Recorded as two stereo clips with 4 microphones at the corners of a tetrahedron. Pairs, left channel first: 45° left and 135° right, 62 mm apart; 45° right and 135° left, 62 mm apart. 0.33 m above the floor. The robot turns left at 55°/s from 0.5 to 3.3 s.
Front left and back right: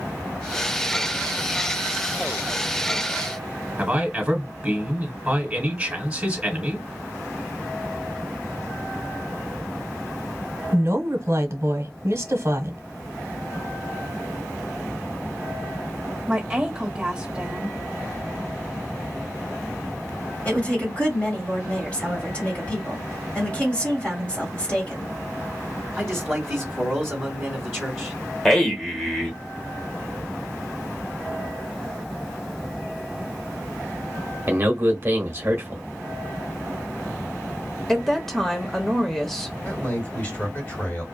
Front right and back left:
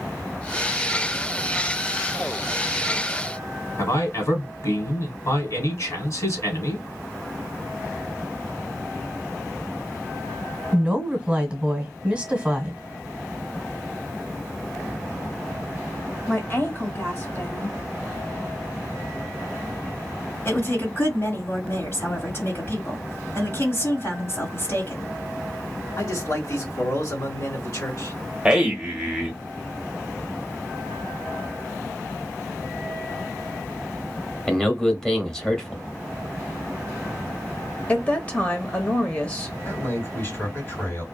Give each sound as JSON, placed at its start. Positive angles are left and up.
{"t": 3.8, "sound": "a man speaking", "azimuth_deg": -65, "distance_m": 1.8}
{"t": 10.7, "sound": "a woman speaking", "azimuth_deg": -150, "distance_m": 1.2}
{"t": 16.3, "sound": "a woman speaking", "azimuth_deg": -70, "distance_m": 1.5}
{"t": 20.4, "sound": "a woman speaking", "azimuth_deg": -15, "distance_m": 2.0}
{"t": 26.0, "sound": "a man speaking", "azimuth_deg": -40, "distance_m": 1.6}
{"t": 28.4, "sound": "a man speaking", "azimuth_deg": 120, "distance_m": 0.9}
{"t": 34.5, "sound": "a man speaking", "azimuth_deg": -120, "distance_m": 1.0}
{"t": 37.9, "sound": "a woman speaking", "azimuth_deg": -30, "distance_m": 0.9}
{"t": 39.6, "sound": "a man speaking", "azimuth_deg": -5, "distance_m": 2.0}